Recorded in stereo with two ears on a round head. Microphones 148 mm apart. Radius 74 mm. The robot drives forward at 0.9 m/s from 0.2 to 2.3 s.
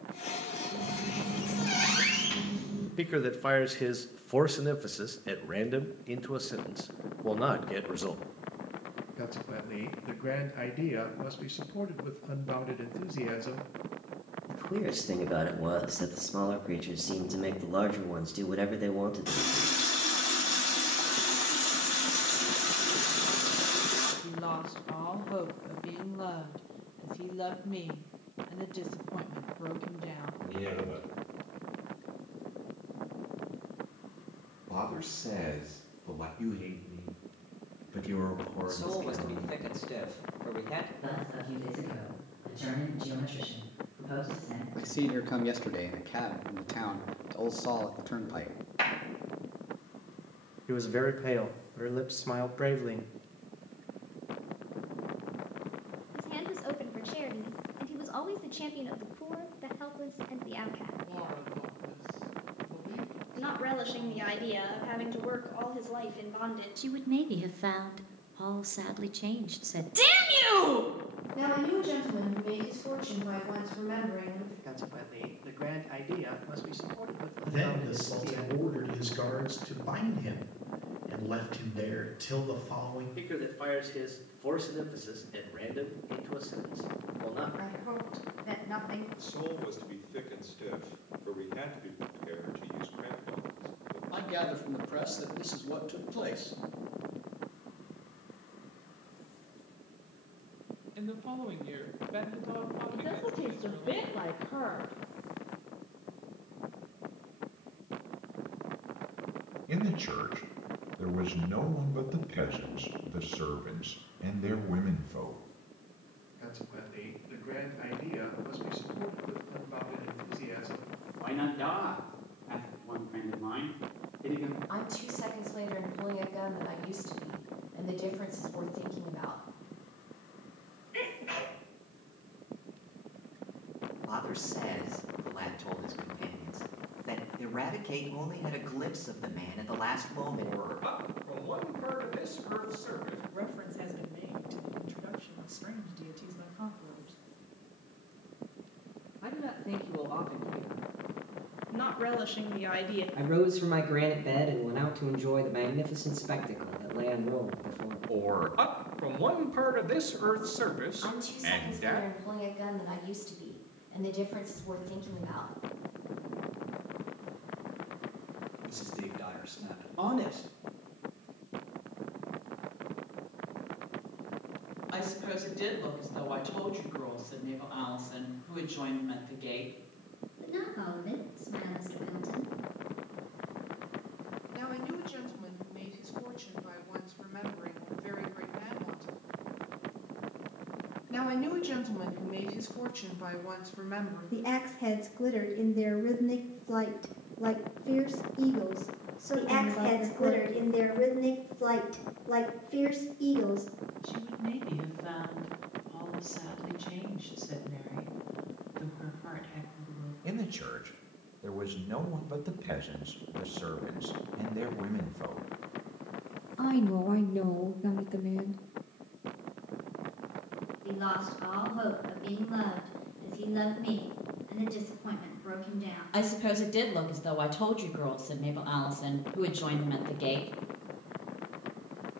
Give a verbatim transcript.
A speaker that fires his force and emphasis at random into a sentence will not get result. Consequently, the grand idea must be supported with unbounded enthusiasm. The queerest thing about it was that the smaller creatures seemed to make the larger ones do whatever they wanted them to. He lost all hope of being loved as he loved me, and the disappointment broke him down. Mierda. Father says for what you hate me, but your abhorrence the soul was to be thick and stiff, for we had... Thus, a few days ago, a German geometrician proposed to send... I seen her come yesterday in a cab from the town to Old Saul at the turnpike. He was very pale, but her lips smiled bravely. His hand was open for charity, and he was always the champion of the poor, the helpless, and the outcast. Not relishing the idea of having to work all his life in bondage. She would maybe have found all sadly changed, said, "Damn you!" Now I knew a gentleman who made his fortune by once remembering. Consequently, the grand idea must be supported with... Then the Sultan ordered his guards to bind him, and left him there till the following... A speaker that fires his force and emphasis at random into a sentence will not. I hoped that nothing... The soul was to be thick and stiff, for we had to be prepared to use crampons. I gather from the press that this is what took place. In the following year, Ben Hadad fought against... It doesn't taste a bit like her. In the church, there was no one but the peasants, the servants, and their women folk. Consequently, the grand idea must be supported with unbounded enthusiasm. Why not die? Asked one friend of mine. Again? I'm two seconds later in pulling a gun than I used to be, and the difference is worth thinking about. Father says, the lad told his companions, that Eradicate only had a glimpse of the man at the last moment. Up from one part of this earth's surface. Reference has been made to the introduction of strange deities by conquerors. I do not think you will often hear. Not relishing the idea. I rose from my granite bed and went out to enjoy the magnificent spectacle that lay unrolled before. Or up from one part of this earth's surface. I'm two seconds later in pulling a gun than I used to be, and the difference is worth thinking about. This is Dave Dyer snapping. Honest. I suppose it did look as though I told you girls, said Mabel Allison, who had joined them at the gate. But not all of it, smiled Mister Pendleton. Now I knew a gentleman who made his fortune by once remembering what a very great man wanted. Now I knew a gentleman who made his fortune by once remembering. The axe heads glittered in their rhythmic flight, like fierce eagles. The axe heads glittered in their rhythmic flight, like fierce eagles. She would maybe have found all sadly changed, said Mary, though her heart had bewildered. In the church, there was no one but the peasants, the servants, and their women folk. I know, I know, murmured the man. He lost all hope of being loved as he loved me, and the disappointment broke him down. I suppose it did look as though I told you girls, said Mabel Allison, who had joined them at the gate.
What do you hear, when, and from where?
0.7 s a squeak: 30° left (ahead or behind), 1.8 m; by 2.9 s 20° left (ahead or behind), 3 m
3.0 s a man speaking: centre (ahead or behind), 0.5 m
9.2 s a man speaking: 55° left (ahead or behind), 0.6 m
14.5 s a man speaking: 5° right (ahead or behind), 0.6 m
19.2 s a running tap: 45° left (ahead or behind), 1.0 m
24.2 s a woman speaking: 30° left (ahead or behind), 0.6 m
30.4 s a man speaking: 10° left (ahead or behind), 2 m
34.7 s a man speaking: 55° left (ahead or behind), 4.5 m
36.4 s a man speaking: 50° left (ahead or behind), 3.5 m
38.6 s a man speaking: 25° left (ahead or behind), 1.4 m
41.0 s a man speaking: 70° left (ahead or behind), 4.5 m
44.8 s a man speaking: 20° left (ahead or behind), 0.7 m
48.8 s a clap: 35° left (ahead or behind), 3 m
50.7 s a man speaking: 15° left (ahead or behind), 0.8 m
56.1 s a woman speaking: 10° left (ahead or behind), 0.6 m
61.0 s a man speaking: 50° left (ahead or behind), 4 m
63.4 s a woman speaking: 45° left (ahead or behind), 1.6 m
66.8 s a woman speaking: 60° right (ahead or behind), 0.5 m
70.0 s a shout: 10° right (ahead or behind), 0.7 m
71.3 s a woman speaking: 20° left (ahead or behind), 3.5 m
74.6 s a man speaking: 25° right (ahead or behind), 1.9 m
77.4 s a man speaking: 50° left (ahead or behind), 3 m
83.2 s a man speaking: 10° left (ahead or behind), 2.5 m
87.6 s a woman speaking: 80° left, 4 m
89.2 s a man speaking: 75° left (ahead or behind), 2.5 m
94.1 s a man speaking: 60° left (ahead or behind), 2 m
101.0 s a woman speaking: 40° right (ahead or behind), 0.8 m
102.9 s a woman speaking: 35° left (ahead or behind), 0.7 m
109.7 s a man speaking: 75° right (ahead or behind), 0.9 m
116.4 s a man speaking: 60° left (ahead or behind), 4.5 m
121.2 s a man speaking: 15° left (ahead or behind), 2.5 m
124.7 s a woman speaking: 20° left (ahead or behind), 4 m
130.9 s a sneeze: 75° left (ahead or behind), 3 m
134.1 s a man speaking: 20° left (ahead or behind), 1.6 m
140.3 s a man speaking: 60° left (ahead or behind), 4 m
143.3 s a woman speaking: 50° right (ahead or behind), 1.8 m
149.2 s a man speaking: 50° left (ahead or behind), 1.2 m
151.7 s a woman speaking: 55° left (ahead or behind), 0.9 m
153.2 s a man speaking: 50° right (ahead or behind), 0.8 m
158.1 s a man speaking: 65° right (ahead or behind), 0.8 m
161.0 s a woman speaking: 75° left (ahead or behind), 4.5 m
164.5 s footsteps: 70° left (ahead or behind), 4 m
168.6 s a man speaking: 40° right (ahead or behind), 1.5 m
174.9 s a woman speaking: 35° left (ahead or behind), 4.5 m
180.4 s a woman speaking: 60° left (ahead or behind), 1.7 m
184.5 s a woman speaking: 30° left (ahead or behind), 2.5 m
191.1 s a woman speaking: 15° left (ahead or behind), 1.3 m
194.3 s a woman speaking: 20° left (ahead or behind), 1.3 m
199.3 s a woman speaking: 45° left (ahead or behind), 3 m
204.0 s a woman speaking: 10° left (ahead or behind), 3 m
210.2 s a man speaking: 20° right (ahead or behind), 0.9 m
216.6 s a woman speaking: 55° left (ahead or behind), 0.8 m
220.8 s a woman speaking: 55° left (ahead or behind), 2.5 m
226.1 s a woman speaking: 35° left (ahead or behind), 0.9 m